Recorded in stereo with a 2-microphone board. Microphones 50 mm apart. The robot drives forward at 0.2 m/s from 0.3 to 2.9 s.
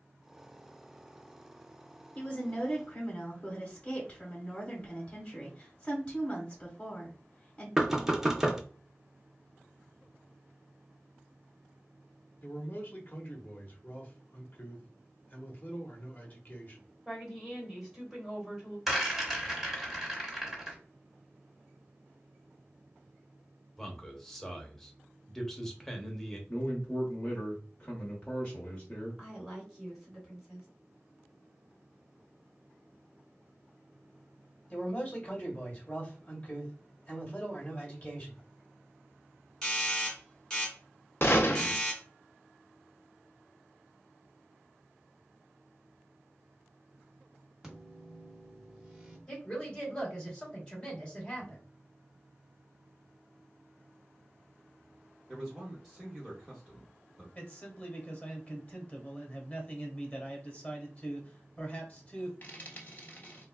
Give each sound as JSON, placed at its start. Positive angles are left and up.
{"t": 2.1, "sound": "a woman speaking", "side_deg": 15, "distance_m": 1.2}
{"t": 7.8, "sound": "knocking", "side_deg": -10, "distance_m": 0.5}
{"t": 12.4, "sound": "a man speaking", "side_deg": 40, "distance_m": 0.9}
{"t": 17.1, "sound": "a woman speaking", "side_deg": -10, "distance_m": 1.6}
{"t": 18.9, "sound": "a rattle", "side_deg": -5, "distance_m": 1.2}
{"t": 23.8, "sound": "a man speaking", "side_deg": 5, "distance_m": 0.8}
{"t": 26.5, "sound": "a man speaking", "side_deg": 20, "distance_m": 1.0}
{"t": 29.2, "sound": "a woman speaking", "side_deg": 0, "distance_m": 1.8}
{"t": 34.7, "sound": "a man speaking", "side_deg": 35, "distance_m": 1.6}
{"t": 39.6, "sound": "a doorbell", "side_deg": 15, "distance_m": 1.4}
{"t": 41.2, "sound": "a gunshot", "side_deg": 50, "distance_m": 0.6}
{"t": 47.6, "sound": "a microwave", "side_deg": -10, "distance_m": 1.2}
{"t": 49.3, "sound": "a woman speaking", "side_deg": 20, "distance_m": 1.7}
{"t": 55.3, "sound": "a man speaking", "side_deg": -10, "distance_m": 1.2}
{"t": 57.4, "sound": "a man speaking", "side_deg": 30, "distance_m": 1.1}
{"t": 62.4, "sound": "frying", "side_deg": 40, "distance_m": 1.2}